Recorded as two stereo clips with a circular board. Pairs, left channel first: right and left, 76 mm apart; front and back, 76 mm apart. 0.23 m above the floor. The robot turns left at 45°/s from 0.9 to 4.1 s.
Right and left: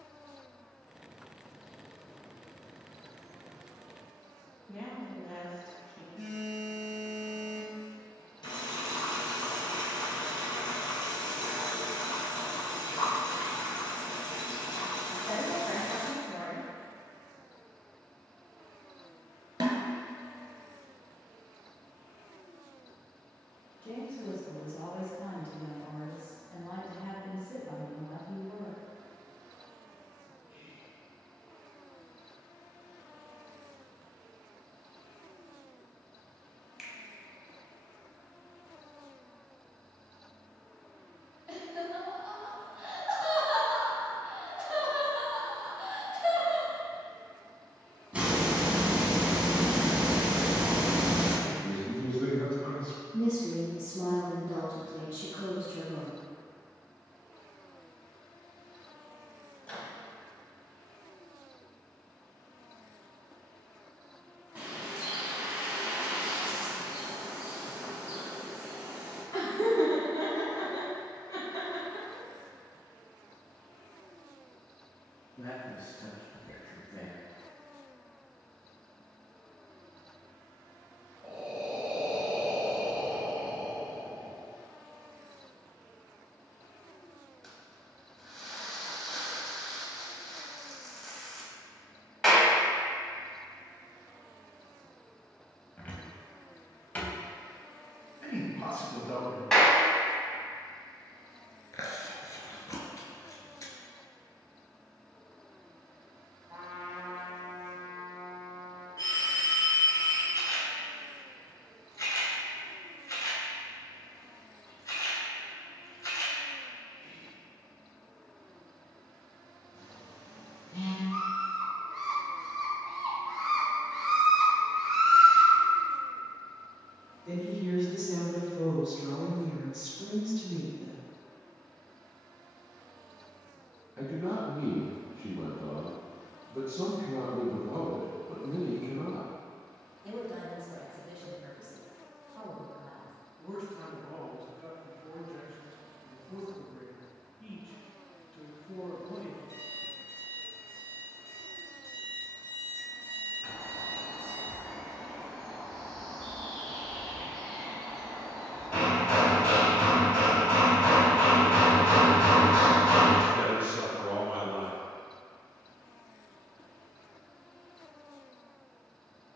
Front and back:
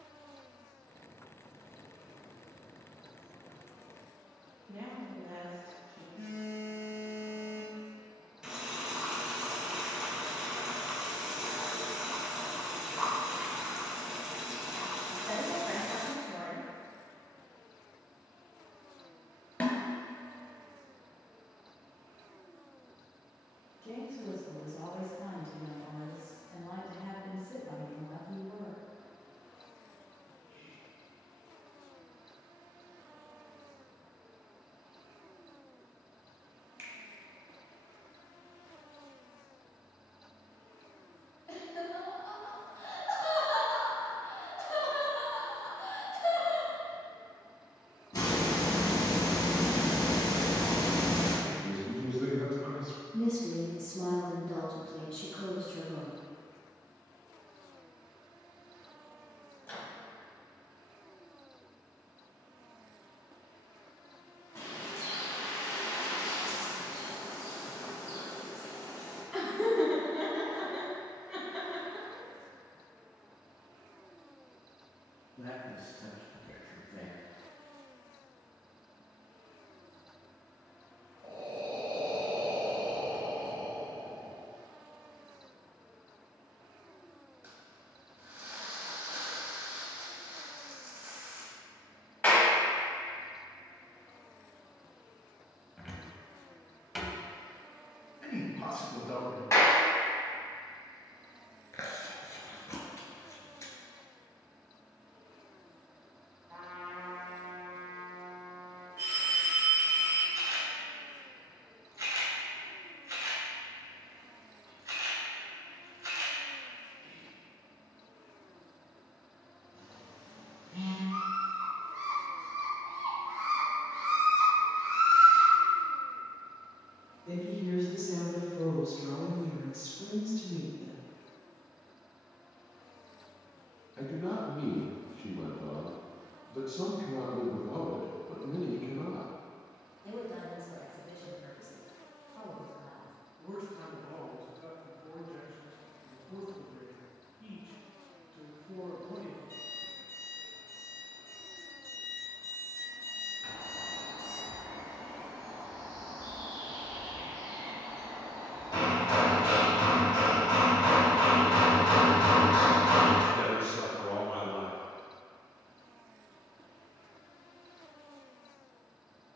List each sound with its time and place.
4.7 s a woman speaking: 165° right, 1.1 m
6.1 s a phone buzzing: 5° right, 1.8 m
8.4 s boiling: 100° right, 1.0 m
15.1 s a woman speaking: 105° right, 1.5 m
19.6 s a snare drum: 70° left, 0.8 m
23.8 s a woman speaking: 35° right, 1.6 m
30.5 s whispering: 35° left, 1.3 m
36.8 s a finger snap: 175° left, 0.9 m
41.5 s laughter: 20° left, 1.1 m
48.1 s a hiss: 20° left, 0.7 m
51.5 s a man speaking: 130° right, 1.3 m
53.1 s a woman speaking: 70° right, 1.7 m
59.6 s a microwave: 35° right, 0.9 m
64.5 s a bird: 30° left, 1.1 m
69.3 s laughter: 100° right, 1.6 m
75.4 s a man speaking: 45° right, 2.0 m
81.2 s breathing: 165° left, 0.9 m
87.4 s crumpling: 170° right, 0.7 m
92.2 s a clap: 5° right, 1.0 m
95.8 s a cupboard door: 95° right, 0.6 m
98.2 s a man speaking: 60° right, 1.0 m
99.5 s a clap: 10° right, 0.9 m
101.7 s chewing: 50° right, 0.5 m
106.5 s a trumpet: 125° left, 1.4 m
109.0 s a phone ringing: 130° right, 1.7 m
110.3 s a camera shutter: 135° right, 0.8 m
117.0 s whispering: 40° right, 1.5 m
119.7 s a phone buzzing: 130° right, 1.5 m
121.1 s a scream: straight behind, 1.3 m
127.2 s a woman speaking: 5° left, 1.9 m
134.0 s a man speaking: 100° left, 1.5 m
140.0 s a woman speaking: 20° left, 1.4 m
143.4 s a man speaking: 160° right, 0.9 m
149.5 s an alarm clock: 55° right, 1.5 m
153.4 s a bird: 165° right, 1.4 m
158.7 s hammering: 30° right, 1.9 m
163.3 s a man speaking: 40° left, 1.2 m